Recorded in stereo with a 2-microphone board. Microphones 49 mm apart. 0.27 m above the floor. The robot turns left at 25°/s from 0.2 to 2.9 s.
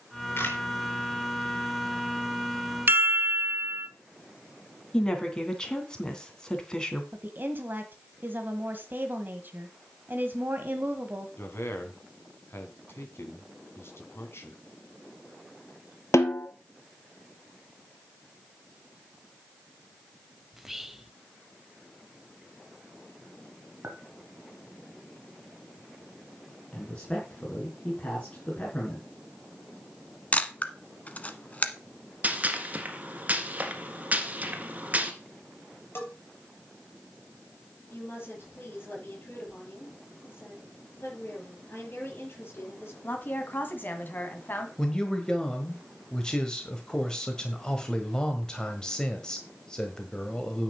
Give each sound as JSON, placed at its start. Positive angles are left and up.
{"t": 0.4, "sound": "a camera shutter", "side_deg": 55, "distance_m": 3.5}
{"t": 2.9, "sound": "a chime", "side_deg": -45, "distance_m": 1.0}
{"t": 4.9, "sound": "a woman speaking", "side_deg": 15, "distance_m": 2.5}
{"t": 7.1, "sound": "a woman speaking", "side_deg": -45, "distance_m": 1.6}
{"t": 11.4, "sound": "a man speaking", "side_deg": 55, "distance_m": 2.5}
{"t": 16.1, "sound": "a snare drum", "side_deg": 85, "distance_m": 1.4}
{"t": 20.5, "sound": "whispering", "side_deg": -5, "distance_m": 1.1}
{"t": 23.8, "sound": "a clink", "side_deg": -40, "distance_m": 2.0}
{"t": 26.7, "sound": "a man speaking", "side_deg": 20, "distance_m": 3.0}
{"t": 30.3, "sound": "a camera shutter", "side_deg": 30, "distance_m": 1.1}
{"t": 32.2, "sound": "a gunshot", "side_deg": -30, "distance_m": 1.6}
{"t": 36.0, "sound": "a bell", "side_deg": 45, "distance_m": 6.5}
{"t": 37.9, "sound": "a woman speaking", "side_deg": 50, "distance_m": 6.5}
{"t": 43.0, "sound": "a woman speaking", "side_deg": 40, "distance_m": 2.5}
{"t": 44.8, "sound": "a man speaking", "side_deg": 15, "distance_m": 1.5}